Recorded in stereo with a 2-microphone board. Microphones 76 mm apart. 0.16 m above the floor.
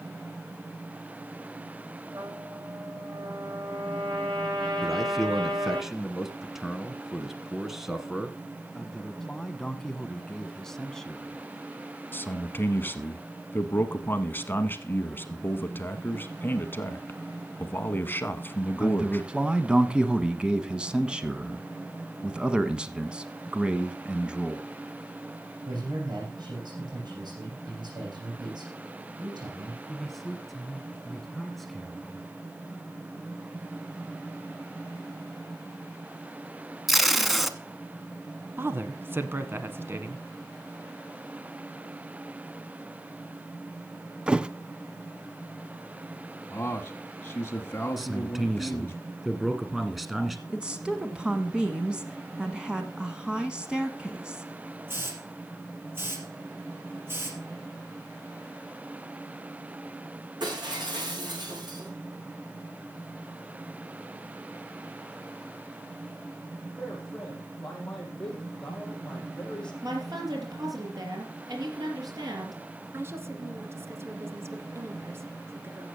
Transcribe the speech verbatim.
Did I feel an affection the most paternal for this poor sufferer? Of the reply Don Quixote gave his sanctuary. Simultaneously, there broke upon the astonished ears of both attackers and attacked a volley of shots from the gorge. Of the reply Don Quixote gave his censurer, with other incidents grave and droll. Prisoner head shakes contemptuously and his face repeats, "You tell me." When I sleep tonight with my tides carried. Father, said Bertha, hesitating. Ah, she's a thousand. Simultaneously, there broke upon the astonished. It stood upon beams and had a high staircase. My funds are deposited there, and you can understand. I shall certainly not discuss your business with any person.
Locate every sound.
2.1 s a trumpet: 80° right, 10 m
4.8 s a man speaking: 5° right (ahead or behind), 1.4 m
8.8 s a man speaking: 5° left (ahead or behind), 1.0 m
12.1 s a man speaking: 25° left (ahead or behind), 1.1 m
18.8 s a man speaking: 15° right (ahead or behind), 1.1 m
25.6 s a man speaking: 70° right (ahead or behind), 7.5 m
29.9 s a man speaking: 5° right (ahead or behind), 2.0 m
36.9 s tape being pulled: centre (ahead or behind), 1.1 m
38.6 s a woman speaking: 30° right (ahead or behind), 1.2 m
44.3 s a thud: 15° right (ahead or behind), 0.5 m
46.5 s a man speaking: 25° left (ahead or behind), 1.5 m
48.0 s a man speaking: 5° right (ahead or behind), 2 m
50.5 s a woman speaking: 10° right (ahead or behind), 1.1 m
54.9 s a hiss: 30° right (ahead or behind), 4 m
60.4 s breaking glass: 75° right (ahead or behind), 7.5 m
66.8 s a man speaking: 10° left (ahead or behind), 6 m
69.8 s a woman speaking: 60° right (ahead or behind), 4.5 m
72.9 s a woman speaking: 35° right (ahead or behind), 2.5 m